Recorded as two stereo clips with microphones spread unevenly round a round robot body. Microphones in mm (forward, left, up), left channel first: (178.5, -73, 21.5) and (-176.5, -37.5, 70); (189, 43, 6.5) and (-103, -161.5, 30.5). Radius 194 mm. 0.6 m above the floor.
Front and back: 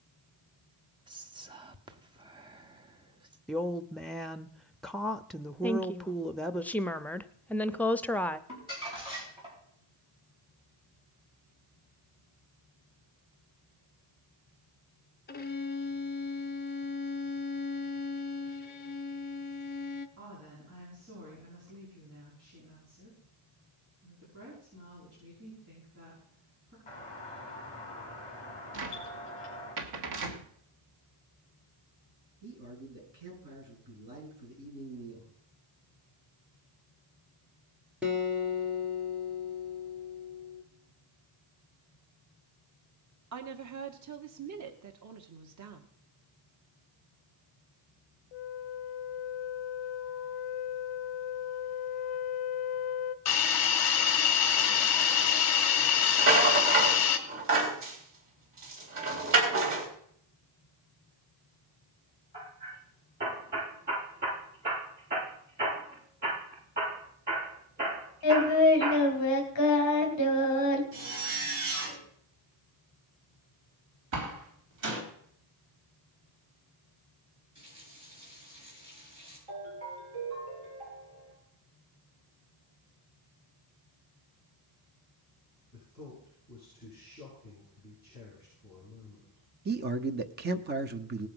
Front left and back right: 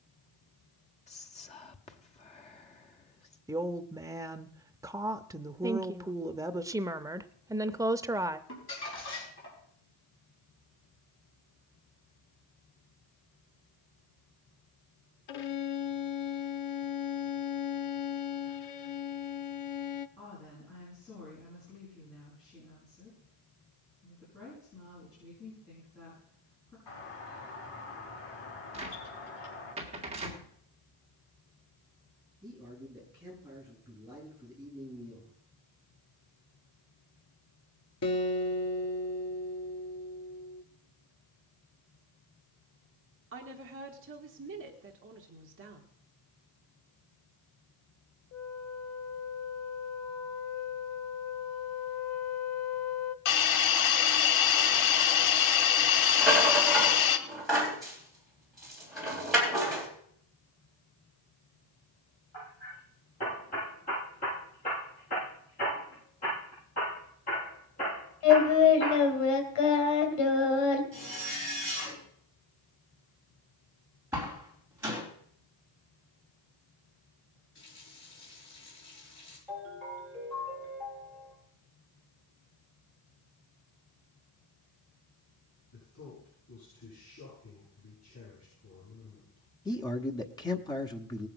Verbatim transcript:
The old man, caught in the whirlpool of ebony, she murmured, and then closed her eye. Ah, then, I am sorry, I must leave you now, she answered, with a bright smile which made me think that he argued that campfires would be lighted for the evening meal. I never heard till this minute that Oniton was down. The thought was too shocking to be cherished for a moment. He argued that campfires would be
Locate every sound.
1.1 s whispering: 95° left, 0.7 m
3.5 s a woman speaking: 70° right, 0.5 m
5.6 s a woman speaking: 65° right, 0.6 m
8.5 s crumpling: 95° left, 5 m
15.3 s a violin: 50° left, 0.7 m
20.2 s a woman speaking: 115° left, 6.5 m
26.9 s a doorbell: 65° left, 5.5 m
28.7 s a cupboard door: 140° left, 1.8 m
32.4 s a man speaking: 125° left, 9 m
38.0 s a guitar: 90° left, 1.8 m
43.3 s a woman speaking: straight behind, 1.1 m
48.3 s a flute: 15° right, 0.6 m
53.2 s a hiss: 45° left, 1.4 m
56.2 s a rattle: 125° left, 3 m
62.3 s hammering: 105° left, 10 m
68.2 s singing: 35° left, 2.5 m
70.9 s a zipper: 125° left, 9 m
74.1 s a door slam: 130° left, 3 m
77.5 s a running tap: 100° left, 6.5 m
79.5 s a ringtone: 120° left, 7 m
85.7 s a man speaking: 90° left, 7 m
89.7 s a man speaking: 110° left, 0.8 m